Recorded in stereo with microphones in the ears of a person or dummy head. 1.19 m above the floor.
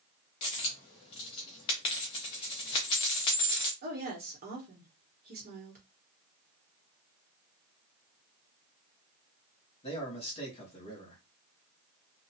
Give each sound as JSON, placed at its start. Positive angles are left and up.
{"t": 0.4, "sound": "a dropped coin", "side_deg": 25, "distance_m": 0.5}
{"t": 3.8, "sound": "a woman speaking", "side_deg": -45, "distance_m": 1.2}
{"t": 9.8, "sound": "a man speaking", "side_deg": 35, "distance_m": 1.4}